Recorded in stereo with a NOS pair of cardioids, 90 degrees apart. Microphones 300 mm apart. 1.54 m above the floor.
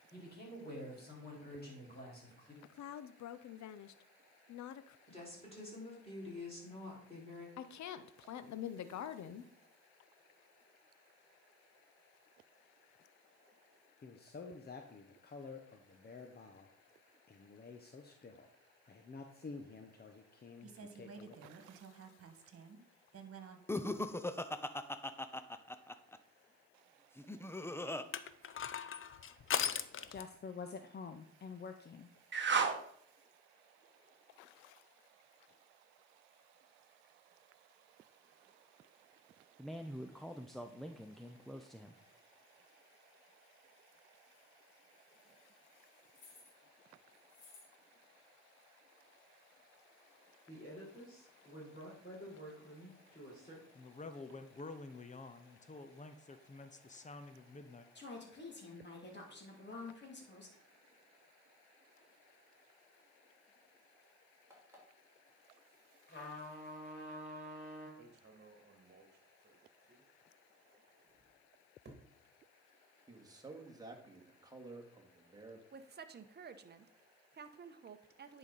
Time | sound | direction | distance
0.1 | a man speaking | 30° left | 5 m
2.6 | a woman speaking | 70° left | 0.6 m
5.1 | a woman speaking | 20° left | 5.5 m
7.6 | a woman speaking | 65° left | 0.8 m
14.0 | a man speaking | 30° left | 0.9 m
20.6 | a woman speaking | 50° right | 1.8 m
23.7 | laughter | 10° left | 0.7 m
28.1 | crushing | 45° left | 0.6 m
30.1 | a woman speaking | 35° left | 0.6 m
32.3 | a whoosh | 40° right | 1.1 m
39.6 | a man speaking | straight ahead | 0.5 m
46.1 | keys jangling | 55° left | 3 m
50.5 | a woman speaking | 25° left | 4 m
53.8 | a man speaking | 25° left | 0.8 m
58.0 | a woman speaking | 35° left | 2.5 m
64.5 | an alarm clock | 10° right | 3.5 m
66.1 | a trumpet | 35° left | 4.5 m
68.0 | hammering | 35° right | 2.5 m
73.1 | a man speaking | 10° right | 2.0 m
75.7 | a woman speaking | 35° right | 0.9 m